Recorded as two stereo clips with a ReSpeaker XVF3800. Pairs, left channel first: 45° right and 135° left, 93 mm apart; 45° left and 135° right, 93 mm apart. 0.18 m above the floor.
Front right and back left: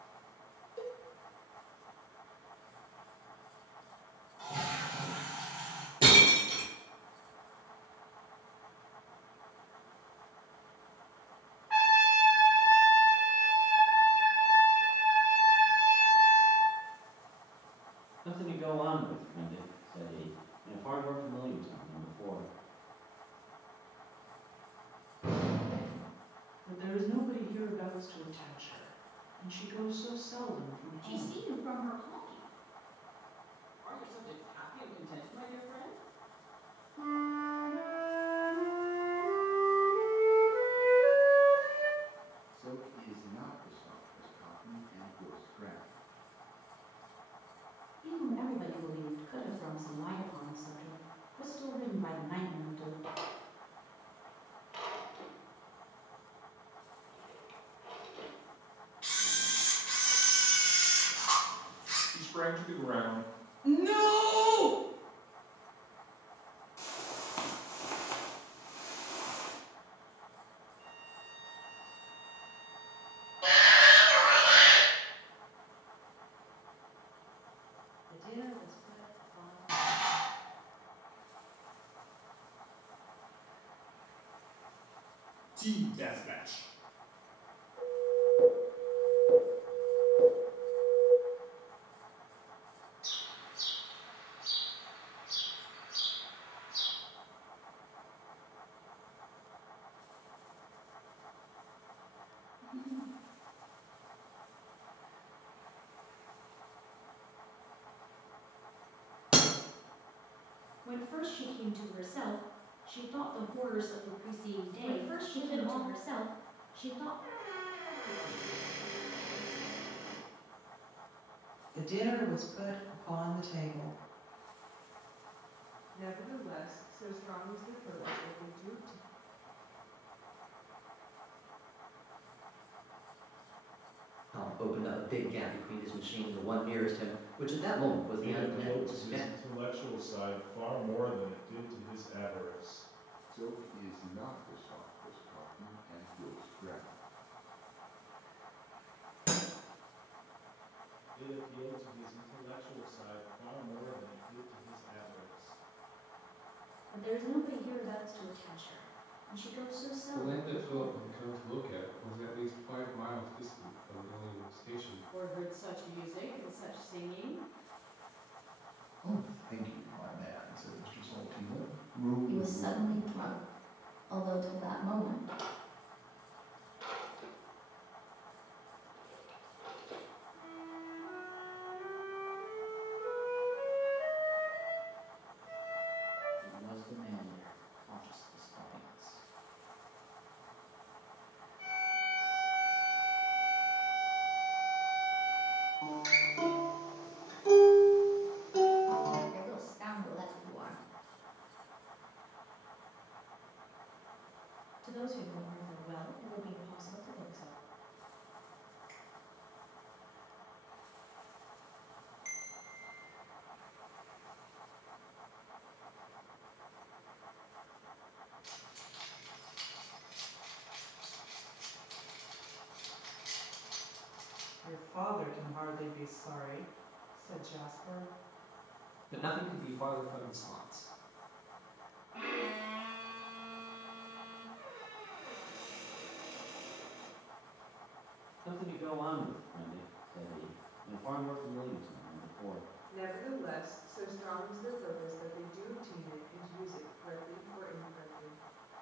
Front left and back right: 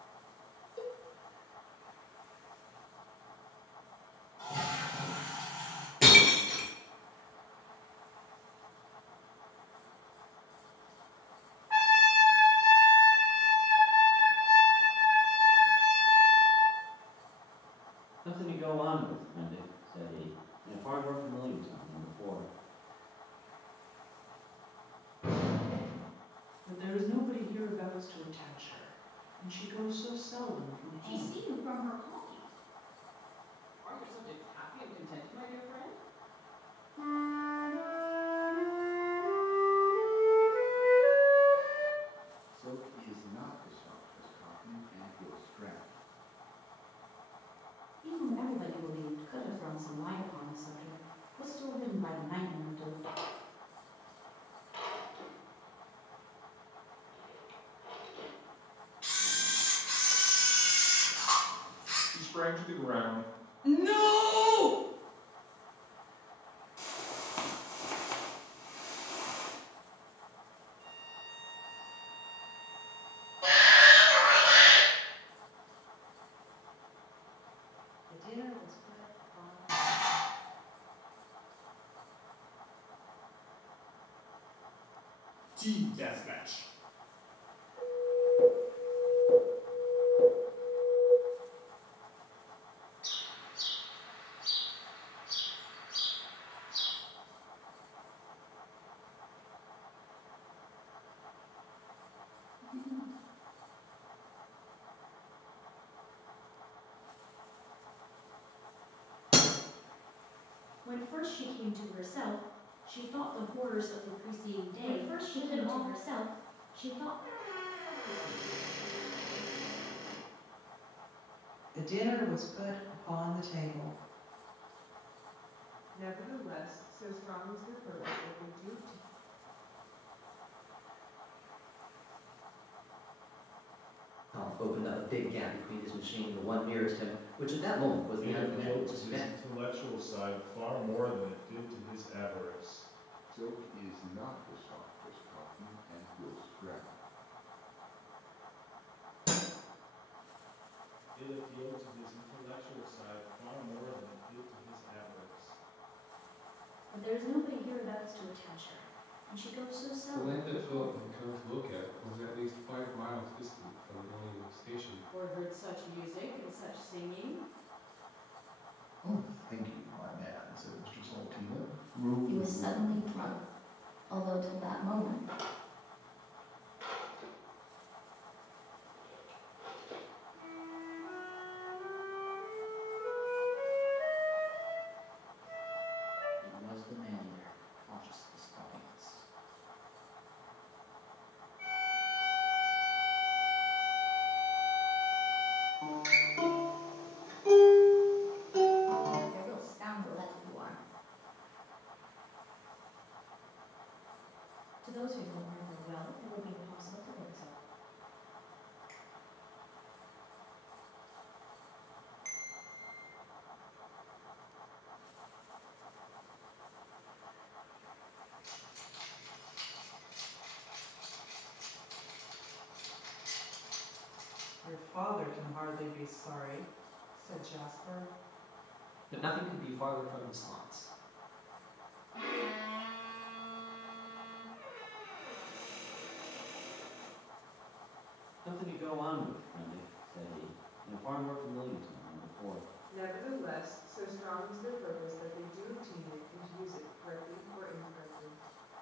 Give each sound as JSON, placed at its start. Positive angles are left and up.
{"t": 0.8, "sound": "a cowbell", "azimuth_deg": 10, "distance_m": 0.5}
{"t": 4.4, "sound": "a toilet flushing", "azimuth_deg": 45, "distance_m": 1.6}
{"t": 6.0, "sound": "breaking glass", "azimuth_deg": 135, "distance_m": 1.0}
{"t": 11.7, "sound": "a trumpet", "azimuth_deg": -125, "distance_m": 1.9}
{"t": 18.2, "sound": "a man speaking", "azimuth_deg": -155, "distance_m": 1.0}
{"t": 25.2, "sound": "an explosion", "azimuth_deg": 95, "distance_m": 1.8}
{"t": 26.7, "sound": "a woman speaking", "azimuth_deg": 170, "distance_m": 1.5}
{"t": 31.0, "sound": "a woman speaking", "azimuth_deg": -130, "distance_m": 1.8}
{"t": 33.8, "sound": "a man speaking", "azimuth_deg": 80, "distance_m": 1.9}
{"t": 37.0, "sound": "a flute", "azimuth_deg": 160, "distance_m": 1.6}
{"t": 42.5, "sound": "a man speaking", "azimuth_deg": 110, "distance_m": 1.0}
{"t": 48.0, "sound": "a woman speaking", "azimuth_deg": 10, "distance_m": 1.1}
{"t": 53.0, "sound": "a drawer", "azimuth_deg": 50, "distance_m": 1.0}
{"t": 59.0, "sound": "a camera shutter", "azimuth_deg": 5, "distance_m": 1.2}
{"t": 62.1, "sound": "a man speaking", "azimuth_deg": 60, "distance_m": 1.6}
{"t": 63.6, "sound": "a shout", "azimuth_deg": 140, "distance_m": 1.1}
{"t": 66.8, "sound": "a whoosh", "azimuth_deg": 0, "distance_m": 0.5}
{"t": 70.8, "sound": "a violin", "azimuth_deg": 5, "distance_m": 0.8}
{"t": 73.4, "sound": "a shout", "azimuth_deg": -170, "distance_m": 1.2}
{"t": 78.1, "sound": "a woman speaking", "azimuth_deg": 125, "distance_m": 1.6}
{"t": 79.7, "sound": "dishes clattering", "azimuth_deg": 70, "distance_m": 1.0}
{"t": 85.6, "sound": "a man speaking", "azimuth_deg": 170, "distance_m": 1.5}
{"t": 87.8, "sound": "an alarm", "azimuth_deg": -125, "distance_m": 1.4}
{"t": 93.0, "sound": "a bird", "azimuth_deg": 100, "distance_m": 1.5}
{"t": 102.6, "sound": "a giggle", "azimuth_deg": 170, "distance_m": 1.3}
{"t": 109.3, "sound": "breaking glass", "azimuth_deg": -145, "distance_m": 0.6}
{"t": 110.8, "sound": "a woman speaking", "azimuth_deg": 60, "distance_m": 1.4}
{"t": 114.8, "sound": "a woman speaking", "azimuth_deg": -80, "distance_m": 1.3}
{"t": 117.2, "sound": "a squeak", "azimuth_deg": 80, "distance_m": 1.7}
{"t": 121.7, "sound": "a woman speaking", "azimuth_deg": 75, "distance_m": 1.7}
{"t": 125.9, "sound": "a woman speaking", "azimuth_deg": 75, "distance_m": 1.1}
{"t": 128.0, "sound": "a whoosh", "azimuth_deg": 130, "distance_m": 1.1}
{"t": 134.3, "sound": "a man speaking", "azimuth_deg": 50, "distance_m": 1.3}
{"t": 138.2, "sound": "a man speaking", "azimuth_deg": 145, "distance_m": 1.7}
{"t": 143.3, "sound": "a man speaking", "azimuth_deg": -70, "distance_m": 1.2}
{"t": 149.3, "sound": "breaking glass", "azimuth_deg": -110, "distance_m": 1.2}
{"t": 151.2, "sound": "a man speaking", "azimuth_deg": 145, "distance_m": 2.0}
{"t": 156.9, "sound": "a woman speaking", "azimuth_deg": 100, "distance_m": 1.4}
{"t": 160.1, "sound": "a man speaking", "azimuth_deg": 155, "distance_m": 2.0}
{"t": 165.1, "sound": "a woman speaking", "azimuth_deg": -175, "distance_m": 1.3}
{"t": 169.0, "sound": "a man speaking", "azimuth_deg": 85, "distance_m": 1.0}
{"t": 172.3, "sound": "a woman speaking", "azimuth_deg": 105, "distance_m": 1.3}
{"t": 175.3, "sound": "a drawer", "azimuth_deg": 165, "distance_m": 0.8}
{"t": 180.3, "sound": "a flute", "azimuth_deg": 90, "distance_m": 1.9}
{"t": 186.4, "sound": "a man speaking", "azimuth_deg": 145, "distance_m": 1.0}
{"t": 191.6, "sound": "a violin", "azimuth_deg": 155, "distance_m": 1.0}
{"t": 195.8, "sound": "a guitar", "azimuth_deg": -85, "distance_m": 0.7}
{"t": 199.3, "sound": "a woman speaking", "azimuth_deg": -140, "distance_m": 1.0}
{"t": 204.8, "sound": "a woman speaking", "azimuth_deg": -115, "distance_m": 1.0}
{"t": 208.9, "sound": "a finger snap", "azimuth_deg": 70, "distance_m": 1.5}
{"t": 212.2, "sound": "a bell", "azimuth_deg": 90, "distance_m": 0.5}
{"t": 218.4, "sound": "keys jangling", "azimuth_deg": 50, "distance_m": 1.0}
{"t": 224.6, "sound": "a woman speaking", "azimuth_deg": 125, "distance_m": 1.4}
{"t": 229.1, "sound": "a man speaking", "azimuth_deg": -25, "distance_m": 1.2}
{"t": 232.1, "sound": "a violin", "azimuth_deg": 70, "distance_m": 0.7}
{"t": 234.6, "sound": "a squeak", "azimuth_deg": 100, "distance_m": 1.4}
{"t": 238.4, "sound": "a man speaking", "azimuth_deg": 130, "distance_m": 1.1}
{"t": 242.9, "sound": "a woman speaking", "azimuth_deg": -175, "distance_m": 1.7}